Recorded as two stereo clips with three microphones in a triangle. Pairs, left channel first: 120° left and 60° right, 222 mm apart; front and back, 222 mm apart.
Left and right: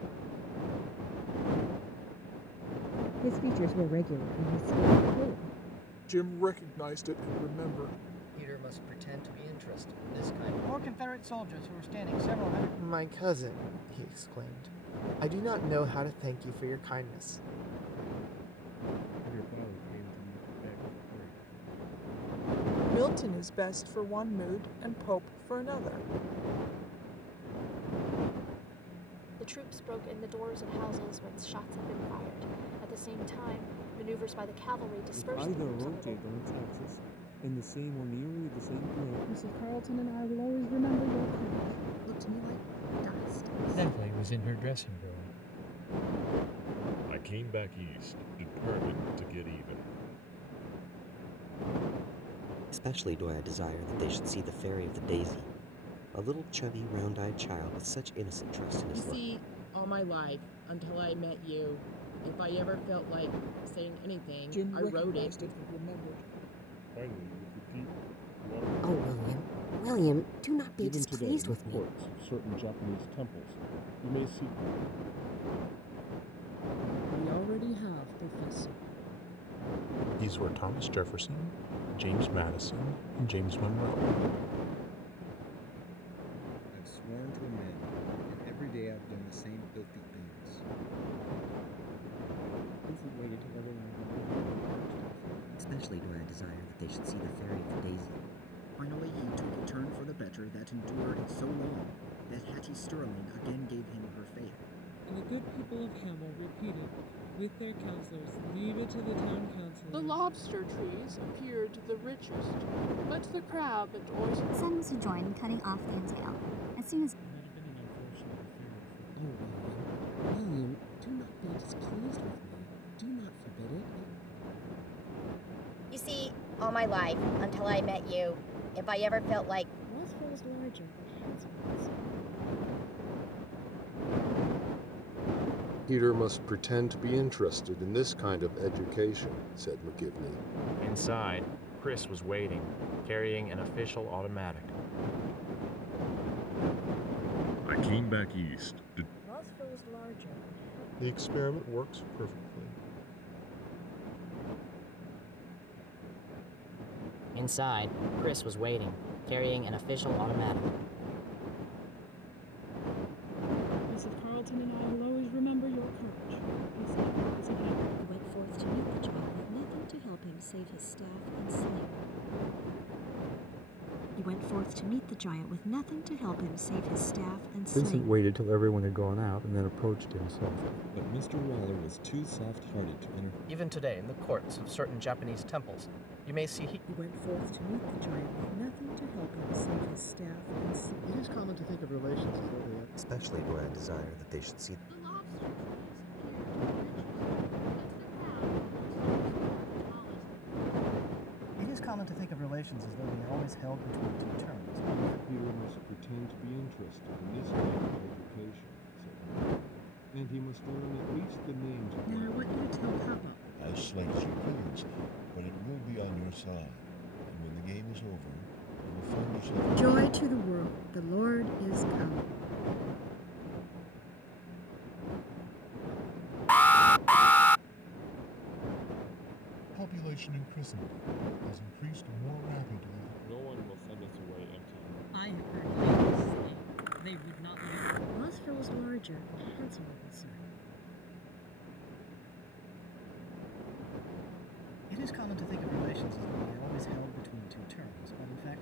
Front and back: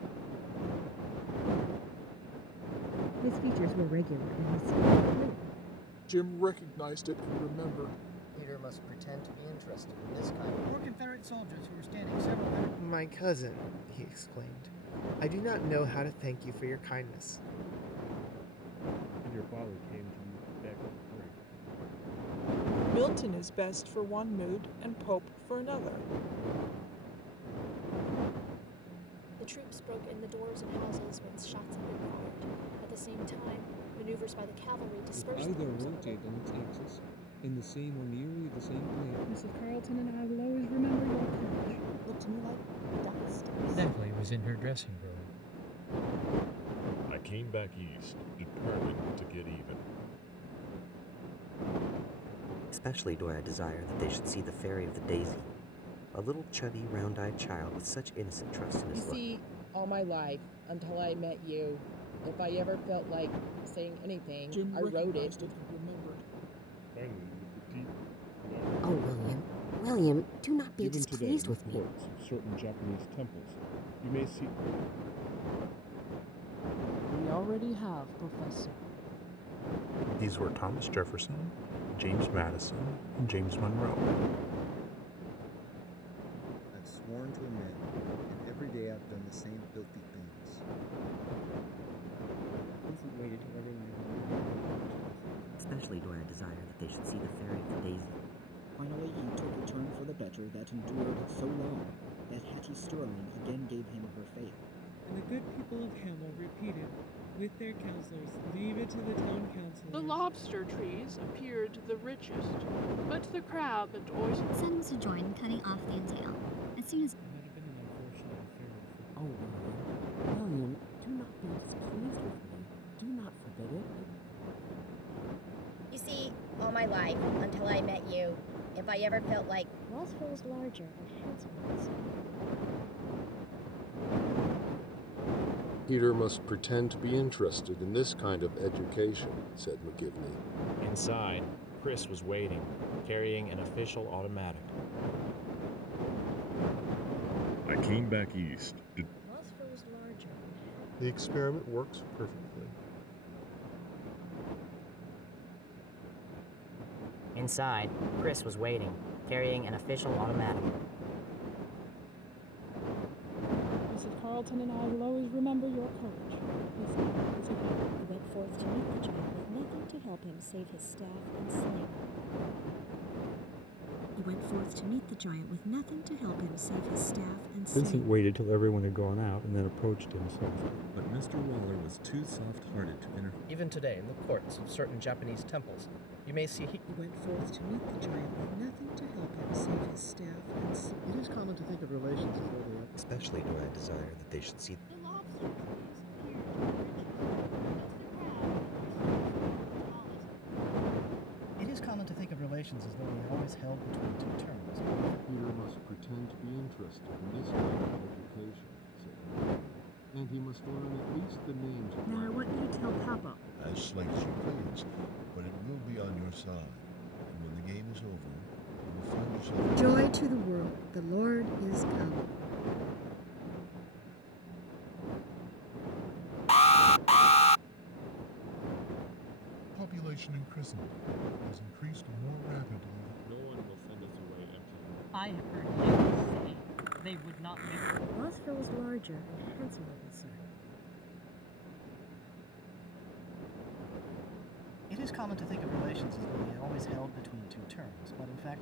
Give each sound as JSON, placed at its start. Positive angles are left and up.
{"t": 3.2, "sound": "a woman speaking", "azimuth_deg": -165}
{"t": 6.1, "sound": "a woman speaking", "azimuth_deg": 55}
{"t": 8.4, "sound": "a man speaking", "azimuth_deg": -70}
{"t": 10.7, "sound": "a man speaking", "azimuth_deg": -155}
{"t": 12.8, "sound": "a man speaking", "azimuth_deg": -5}
{"t": 19.2, "sound": "a man speaking", "azimuth_deg": 95}
{"t": 22.9, "sound": "a woman speaking", "azimuth_deg": 55}
{"t": 29.4, "sound": "a woman speaking", "azimuth_deg": -145}
{"t": 35.1, "sound": "a man speaking", "azimuth_deg": 40}
{"t": 39.3, "sound": "a woman speaking", "azimuth_deg": 45}
{"t": 42.1, "sound": "a woman speaking", "azimuth_deg": 120}
{"t": 43.7, "sound": "a man speaking", "azimuth_deg": 165}
{"t": 47.1, "sound": "a man speaking", "azimuth_deg": -35}
{"t": 52.7, "sound": "a man speaking", "azimuth_deg": -70}
{"t": 58.9, "sound": "a woman speaking", "azimuth_deg": 130}
{"t": 64.5, "sound": "a woman speaking", "azimuth_deg": 165}
{"t": 67.0, "sound": "a man speaking", "azimuth_deg": -140}
{"t": 68.8, "sound": "a woman speaking", "azimuth_deg": 60}
{"t": 70.8, "sound": "a man speaking", "azimuth_deg": 55}
{"t": 77.1, "sound": "a woman speaking", "azimuth_deg": 85}
{"t": 80.2, "sound": "a man speaking", "azimuth_deg": 75}
{"t": 86.7, "sound": "a man speaking", "azimuth_deg": 75}
{"t": 92.9, "sound": "a man speaking", "azimuth_deg": 60}
{"t": 95.6, "sound": "a man speaking", "azimuth_deg": 80}
{"t": 98.8, "sound": "a man speaking", "azimuth_deg": 120}
{"t": 105.1, "sound": "a woman speaking", "azimuth_deg": 55}
{"t": 109.9, "sound": "a woman speaking", "azimuth_deg": -75}
{"t": 114.5, "sound": "a woman speaking", "azimuth_deg": 15}
{"t": 117.2, "sound": "a man speaking", "azimuth_deg": 140}
{"t": 119.2, "sound": "a woman speaking", "azimuth_deg": 80}
{"t": 125.9, "sound": "a woman speaking", "azimuth_deg": -150}
{"t": 129.9, "sound": "a woman speaking", "azimuth_deg": 85}
{"t": 135.9, "sound": "a man speaking", "azimuth_deg": -20}
{"t": 140.8, "sound": "a man speaking", "azimuth_deg": 40}
{"t": 147.7, "sound": "a man speaking", "azimuth_deg": 130}
{"t": 149.2, "sound": "a woman speaking", "azimuth_deg": -160}
{"t": 151.0, "sound": "a man speaking", "azimuth_deg": 65}
{"t": 157.3, "sound": "a man speaking", "azimuth_deg": -110}
{"t": 163.9, "sound": "a woman speaking", "azimuth_deg": 110}
{"t": 168.0, "sound": "a woman speaking", "azimuth_deg": 125}
{"t": 174.2, "sound": "a woman speaking", "azimuth_deg": -155}
{"t": 177.8, "sound": "a man speaking", "azimuth_deg": -5}
{"t": 180.9, "sound": "a man speaking", "azimuth_deg": 180}
{"t": 183.5, "sound": "a man speaking", "azimuth_deg": 30}
{"t": 186.9, "sound": "a woman speaking", "azimuth_deg": -140}
{"t": 191.1, "sound": "a man speaking", "azimuth_deg": 150}
{"t": 193.0, "sound": "a man speaking", "azimuth_deg": 10}
{"t": 194.9, "sound": "a woman speaking", "azimuth_deg": 125}
{"t": 201.6, "sound": "a man speaking", "azimuth_deg": 45}
{"t": 205.3, "sound": "a man speaking", "azimuth_deg": 65}
{"t": 212.1, "sound": "a woman speaking", "azimuth_deg": 80}
{"t": 213.6, "sound": "a man speaking", "azimuth_deg": 165}
{"t": 219.8, "sound": "a woman speaking", "azimuth_deg": 145}
{"t": 226.5, "sound": "an alarm", "azimuth_deg": 45}
{"t": 229.8, "sound": "a man speaking", "azimuth_deg": 165}
{"t": 233.2, "sound": "a man speaking", "azimuth_deg": 180}
{"t": 235.1, "sound": "a woman speaking", "azimuth_deg": 95}
{"t": 236.8, "sound": "a zipper", "azimuth_deg": 150}
{"t": 238.1, "sound": "a woman speaking", "azimuth_deg": 100}
{"t": 244.9, "sound": "a man speaking", "azimuth_deg": 90}